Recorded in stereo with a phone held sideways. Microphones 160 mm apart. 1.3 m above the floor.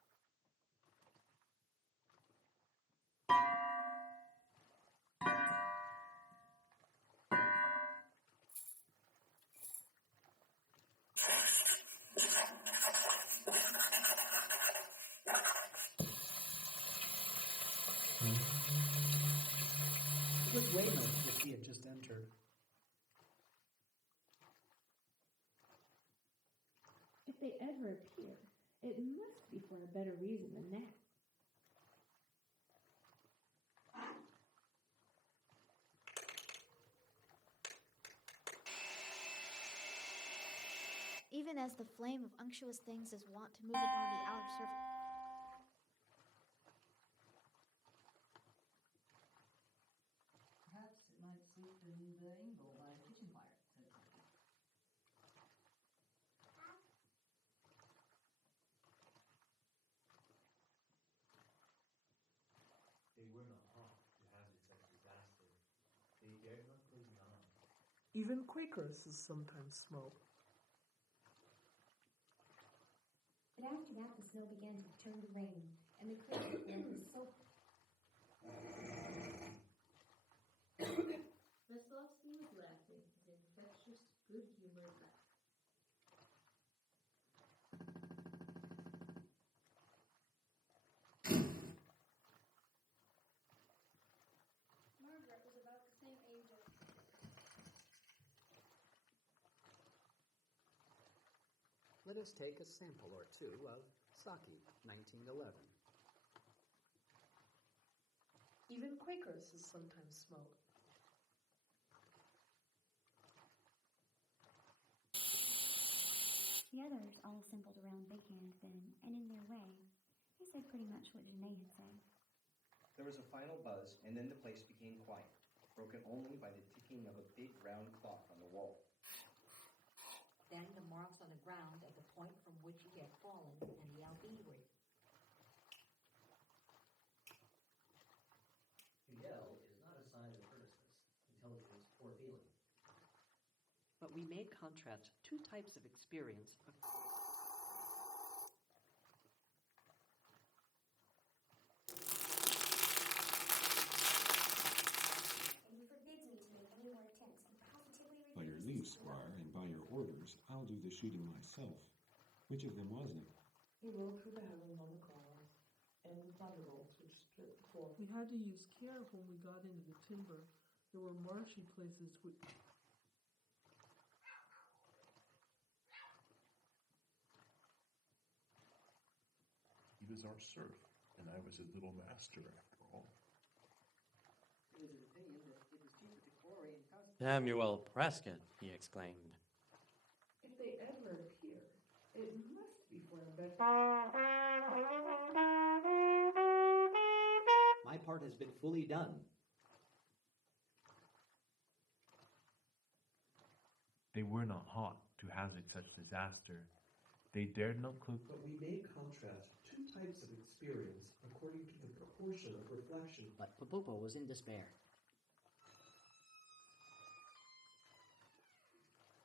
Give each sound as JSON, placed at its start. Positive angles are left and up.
{"t": 3.3, "sound": "a clunk", "side_deg": -5, "distance_m": 1.9}
{"t": 8.5, "sound": "keys jangling", "side_deg": 0, "distance_m": 1.4}
{"t": 11.2, "sound": "writing", "side_deg": -15, "distance_m": 1.3}
{"t": 16.0, "sound": "singing", "side_deg": -35, "distance_m": 1.1}
{"t": 20.4, "sound": "a man speaking", "side_deg": -75, "distance_m": 2.5}
{"t": 27.3, "sound": "a woman speaking", "side_deg": -55, "distance_m": 1.5}
{"t": 33.9, "sound": "a whoosh", "side_deg": -40, "distance_m": 8.5}
{"t": 36.1, "sound": "tapping", "side_deg": -35, "distance_m": 4.5}
{"t": 38.7, "sound": "a hair dryer", "side_deg": -5, "distance_m": 0.8}
{"t": 41.3, "sound": "a woman speaking", "side_deg": 0, "distance_m": 0.6}
{"t": 43.7, "sound": "a guitar", "side_deg": -5, "distance_m": 1.8}
{"t": 50.7, "sound": "a man speaking", "side_deg": -30, "distance_m": 9.0}
{"t": 56.6, "sound": "a child speaking", "side_deg": -30, "distance_m": 4.0}
{"t": 63.1, "sound": "a man speaking", "side_deg": -70, "distance_m": 6.0}
{"t": 68.1, "sound": "a woman speaking", "side_deg": -15, "distance_m": 0.7}
{"t": 73.6, "sound": "a woman speaking", "side_deg": -65, "distance_m": 4.0}
{"t": 76.3, "sound": "a cough", "side_deg": -85, "distance_m": 4.5}
{"t": 81.7, "sound": "a woman speaking", "side_deg": -25, "distance_m": 6.5}
{"t": 87.7, "sound": "a gunshot", "side_deg": -25, "distance_m": 0.7}
{"t": 91.2, "sound": "a camera shutter", "side_deg": -60, "distance_m": 1.9}
{"t": 95.0, "sound": "a woman speaking", "side_deg": -65, "distance_m": 7.5}
{"t": 96.7, "sound": "crumpling", "side_deg": -25, "distance_m": 2.5}
{"t": 102.0, "sound": "a man speaking", "side_deg": 20, "distance_m": 0.9}
{"t": 108.7, "sound": "a woman speaking", "side_deg": -20, "distance_m": 2.5}
{"t": 115.1, "sound": "frying", "side_deg": -35, "distance_m": 0.5}
{"t": 116.7, "sound": "a woman speaking", "side_deg": -10, "distance_m": 1.9}
{"t": 123.0, "sound": "a man speaking", "side_deg": -70, "distance_m": 6.0}
{"t": 129.0, "sound": "writing", "side_deg": -30, "distance_m": 7.5}
{"t": 130.5, "sound": "a woman speaking", "side_deg": -30, "distance_m": 3.0}
{"t": 133.6, "sound": "a finger snap", "side_deg": -50, "distance_m": 3.0}
{"t": 139.1, "sound": "a man speaking", "side_deg": -40, "distance_m": 8.0}
{"t": 144.0, "sound": "a man speaking", "side_deg": -5, "distance_m": 1.0}
{"t": 146.8, "sound": "a hiss", "side_deg": 20, "distance_m": 0.6}
{"t": 151.9, "sound": "crumpling", "side_deg": 0, "distance_m": 1.1}
{"t": 155.6, "sound": "a woman speaking", "side_deg": -65, "distance_m": 8.5}
{"t": 158.3, "sound": "a man speaking", "side_deg": -40, "distance_m": 1.6}
{"t": 163.8, "sound": "a woman speaking", "side_deg": -50, "distance_m": 8.5}
{"t": 168.0, "sound": "a woman speaking", "side_deg": -30, "distance_m": 1.3}
{"t": 172.4, "sound": "writing", "side_deg": -20, "distance_m": 3.0}
{"t": 174.2, "sound": "an explosion", "side_deg": -25, "distance_m": 4.5}
{"t": 180.0, "sound": "a man speaking", "side_deg": -75, "distance_m": 1.3}
{"t": 184.7, "sound": "a man speaking", "side_deg": -70, "distance_m": 7.0}
{"t": 187.2, "sound": "a man speaking", "side_deg": -5, "distance_m": 0.6}
{"t": 190.4, "sound": "a woman speaking", "side_deg": -85, "distance_m": 4.0}
{"t": 193.6, "sound": "a trumpet", "side_deg": -50, "distance_m": 0.5}
{"t": 197.8, "sound": "a man speaking", "side_deg": -45, "distance_m": 1.0}
{"t": 204.1, "sound": "a man speaking", "side_deg": 10, "distance_m": 0.9}
{"t": 208.3, "sound": "a man speaking", "side_deg": -60, "distance_m": 4.0}
{"t": 213.4, "sound": "a man speaking", "side_deg": 30, "distance_m": 0.7}
{"t": 215.6, "sound": "a squeak", "side_deg": -70, "distance_m": 3.5}